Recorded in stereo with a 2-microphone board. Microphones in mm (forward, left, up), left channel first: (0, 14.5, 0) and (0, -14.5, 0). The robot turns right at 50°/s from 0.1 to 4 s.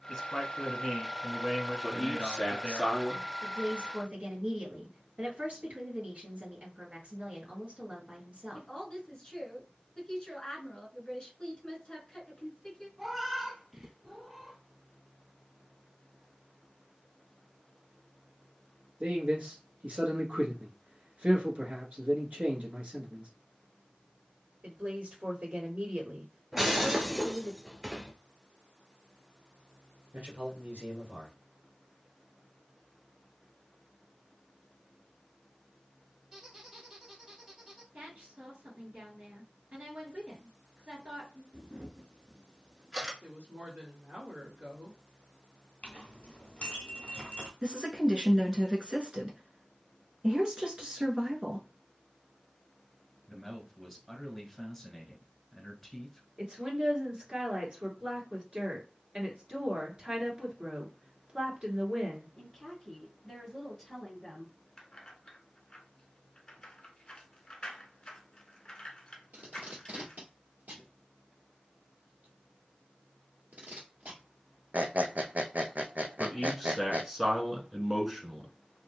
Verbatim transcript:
It's quite clear to me from the way in which so they made off that they are. He blazed forth again immediately, but at first between the Venetians and the Emperor Maximilian, almost alone by himself. If all this is true, the future admiral of the British fleet must have cut a conspicuous... Saying this, he suddenly quitted me, fearful perhaps of any change in my sentiments. It blazed forth again immediately. Metropolitan Museum of Art. Dad saw something down there, and I went with him, because I thought... It was more than an hour ago. This is a condition known to have existed. Here's just a survival. The mouth was utterly fascinating, and her teeth... Its windows and skylights were black with dirt, and its door, tied up with rope, flapped in the wind. In khaki, there is little telling them. Each sat silent and motionless,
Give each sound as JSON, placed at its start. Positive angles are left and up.
{"t": 0.1, "sound": "a man speaking", "side_deg": 20, "distance_m": 1.1}
{"t": 1.8, "sound": "a man speaking", "azimuth_deg": 60, "distance_m": 1.5}
{"t": 3.4, "sound": "a woman speaking", "side_deg": -55, "distance_m": 2.5}
{"t": 8.5, "sound": "a woman speaking", "side_deg": 30, "distance_m": 1.9}
{"t": 13.0, "sound": "a cat meowing", "side_deg": -5, "distance_m": 2.0}
{"t": 19.0, "sound": "a man speaking", "side_deg": -45, "distance_m": 1.7}
{"t": 24.6, "sound": "a woman speaking", "side_deg": -50, "distance_m": 2.5}
{"t": 26.5, "sound": "breaking glass", "side_deg": -5, "distance_m": 1.2}
{"t": 30.1, "sound": "a man speaking", "side_deg": -55, "distance_m": 2.0}
{"t": 36.3, "sound": "a squeak", "side_deg": -15, "distance_m": 2.0}
{"t": 37.9, "sound": "a woman speaking", "side_deg": -50, "distance_m": 2.0}
{"t": 41.5, "sound": "a camera shutter", "side_deg": -20, "distance_m": 2.0}
{"t": 43.2, "sound": "a woman speaking", "side_deg": -55, "distance_m": 2.0}
{"t": 45.8, "sound": "a clink", "side_deg": 45, "distance_m": 1.6}
{"t": 47.6, "sound": "a woman speaking", "side_deg": -30, "distance_m": 1.4}
{"t": 53.3, "sound": "a man speaking", "side_deg": 0, "distance_m": 1.5}
{"t": 56.4, "sound": "a woman speaking", "side_deg": -35, "distance_m": 2.0}
{"t": 62.4, "sound": "a woman speaking", "side_deg": 10, "distance_m": 2.0}
{"t": 64.8, "sound": "keys jangling", "side_deg": 30, "distance_m": 0.9}
{"t": 69.3, "sound": "tape being pulled", "side_deg": -55, "distance_m": 2.0}
{"t": 74.7, "sound": "a squeak", "side_deg": -70, "distance_m": 0.7}
{"t": 76.2, "sound": "a man speaking", "side_deg": -15, "distance_m": 1.3}